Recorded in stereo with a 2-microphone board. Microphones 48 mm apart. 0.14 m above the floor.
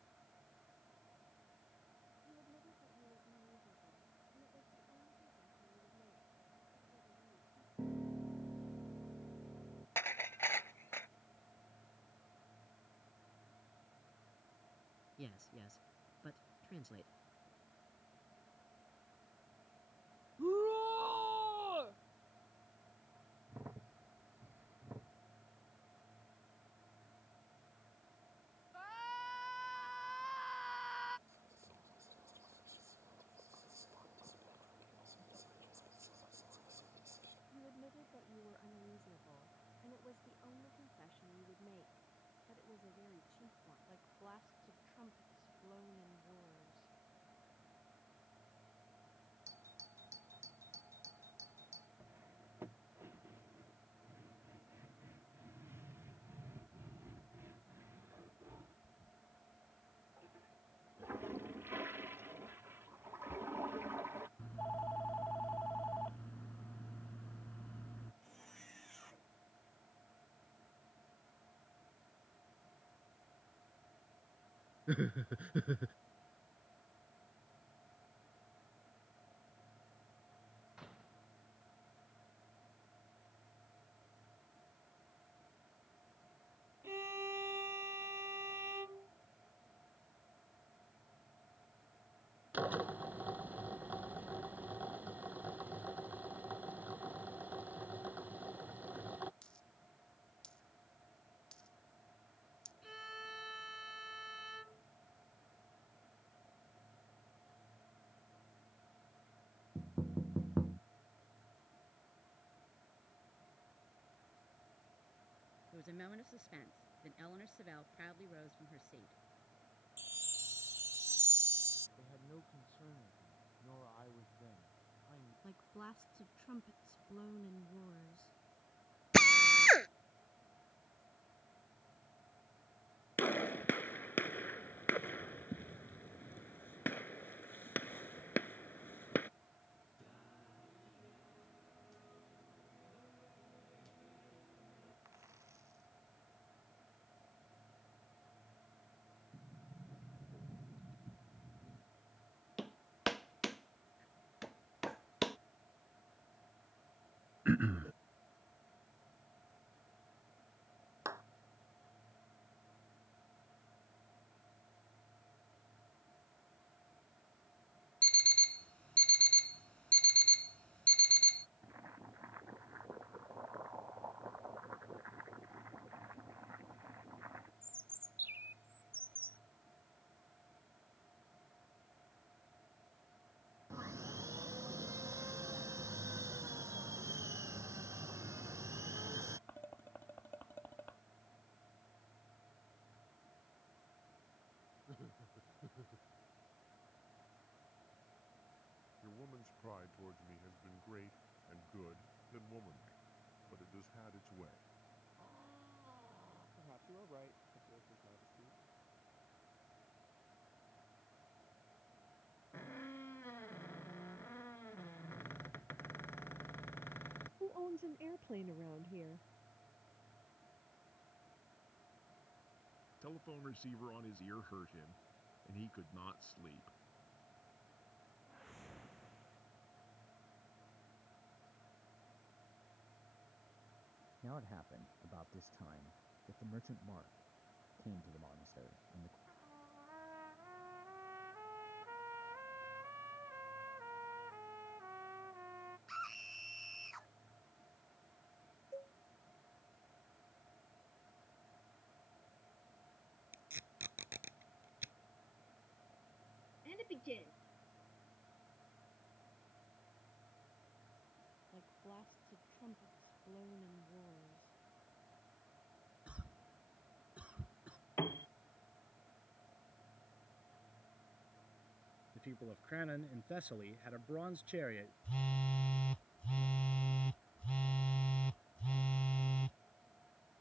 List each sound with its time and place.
2.2 s a woman speaking: 60° right (ahead or behind); by 7.7 s 80° right
7.8 s a piano: 30° right (ahead or behind)
10.0 s dishes clattering: 55° left (ahead or behind)
15.2 s a man speaking: 5° left (ahead or behind)
20.4 s a shout: 45° right (ahead or behind)
23.5 s a crack: 50° right (ahead or behind)
28.7 s a shout: 10° left (ahead or behind)
31.3 s whispering: 75° right (ahead or behind)
37.5 s a woman speaking: 15° left (ahead or behind)
43.9 s a woman speaking: 5° right (ahead or behind)
49.5 s a doorbell: 75° right (ahead or behind)
52.0 s cutlery clinking: 55° right (ahead or behind)
58.8 s a toilet flushing: 55° right (ahead or behind)
64.4 s a phone ringing: 40° left (ahead or behind)
68.2 s a zipper: 5° left (ahead or behind)
74.9 s laughter: 30° right (ahead or behind)
80.8 s a door slam: 10° right (ahead or behind)
86.8 s a violin: 60° right (ahead or behind)
92.5 s a drill: 35° right (ahead or behind)
99.4 s a dropped coin: 20° left (ahead or behind)
102.8 s a violin: 5° right (ahead or behind)
109.8 s knocking: 5° right (ahead or behind)
115.7 s a woman speaking: 15° right (ahead or behind)
120.0 s a chime: 60° right (ahead or behind)
122.0 s a man speaking: 35° left (ahead or behind)
125.4 s a woman speaking: 20° left (ahead or behind)
129.1 s a drill: 10° left (ahead or behind)
133.2 s a gunshot: 45° left (ahead or behind)
140.0 s singing: 10° left (ahead or behind)
145.1 s a dropped coin: 90° right
149.3 s a sliding door: 5° right (ahead or behind)
152.6 s hammering: centre (ahead or behind)
157.4 s throat clearing: 40° right (ahead or behind)
161.1 s a clap: 75° right (ahead or behind)
168.0 s an alarm clock: 30° left (ahead or behind)
171.6 s boiling: 70° right (ahead or behind)
177.6 s a bird: 50° right (ahead or behind)
183.7 s sawing: 80° right
189.5 s dishes clattering: 45° left (ahead or behind)
194.9 s laughter: 30° right (ahead or behind)
199.0 s a man speaking: 20° left (ahead or behind)
205.2 s a squeak: 35° right (ahead or behind)
206.6 s a man speaking: 65° right (ahead or behind)
212.5 s a squeak: 60° left (ahead or behind)
217.4 s a woman speaking: 55° right (ahead or behind)
223.0 s a man speaking: 30° left (ahead or behind)
228.3 s a whoosh: centre (ahead or behind)
234.2 s a man speaking: 60° right (ahead or behind)
239.3 s a trumpet: 60° right (ahead or behind)
245.9 s a scream: 5° left (ahead or behind)
248.7 s a cowbell: 85° left
253.3 s tape being pulled: 55° right (ahead or behind)
256.6 s a woman speaking: 25° left (ahead or behind)
261.5 s a woman speaking: 35° left (ahead or behind)
266.1 s a cough: 30° right (ahead or behind)
268.0 s a piano: 65° left (ahead or behind)
272.1 s a man speaking: 30° right (ahead or behind)
275.0 s a phone buzzing: 25° left (ahead or behind)